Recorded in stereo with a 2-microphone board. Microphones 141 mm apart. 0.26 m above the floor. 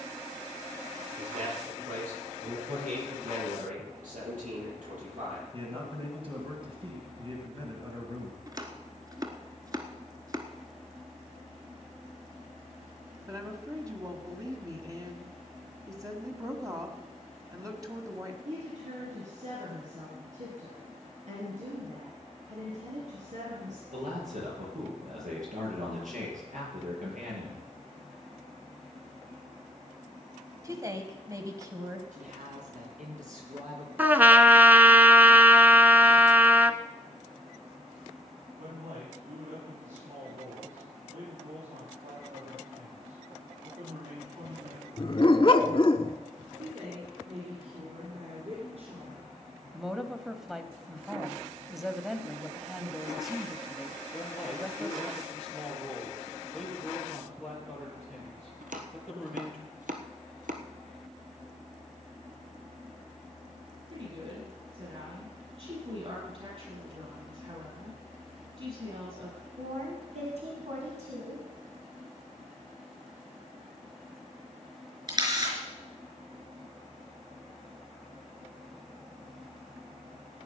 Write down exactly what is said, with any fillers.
His death took place on the twenty-eighth of January, seventeen twenty-five. He had not been able to avert defeat, he had prevented utter ruin. But I'm afraid you won't believe me, Anne. He suddenly broke off and looked toward the white... He determined to sever himself from Tipton, and in doing that, had intended to sever himself... The lad set up a hoop as they started on the chase after their companion. Toothache may be cured. He has an indescribable... When light, we would open the small holes, lay the rolls on flat rubber pans, let them remain twenty minutes. Toothache may be cured by a written charm. The motive of her flight from home is evidently what the handbills assumed it to be. When light, we would open the small holes, lay the rolls on flat buttered tins, let them remain... Pretty good, said I. Chiefly architectural drawings, however. Details of... Born fifteen forty-two.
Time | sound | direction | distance
1.2 | a man speaking | 65° right (ahead or behind) | 9 m
5.5 | a man speaking | 45° right (ahead or behind) | 2 m
8.5 | chopping | 30° right (ahead or behind) | 1.2 m
13.3 | a woman speaking | 30° right (ahead or behind) | 1.7 m
18.4 | a woman speaking | 65° right (ahead or behind) | 3.5 m
23.9 | a man speaking | 80° right | 6.5 m
30.6 | a woman speaking | 25° right (ahead or behind) | 1.7 m
32.1 | a man speaking | 70° right (ahead or behind) | 4 m
34.0 | a trumpet | 15° right (ahead or behind) | 0.6 m
38.6 | a man speaking | 70° right (ahead or behind) | 9 m
45.0 | a dog barking | 40° left (ahead or behind) | 0.8 m
46.6 | a woman speaking | 50° right (ahead or behind) | 4 m
49.7 | a woman speaking | centre (ahead or behind) | 1.1 m
54.1 | a man speaking | 10° right (ahead or behind) | 7 m
58.6 | chopping | 90° right | 1.3 m
63.9 | a woman speaking | 50° right (ahead or behind) | 8.5 m
69.6 | a woman speaking | 60° right (ahead or behind) | 2 m
75.1 | a camera shutter | 35° right (ahead or behind) | 4.5 m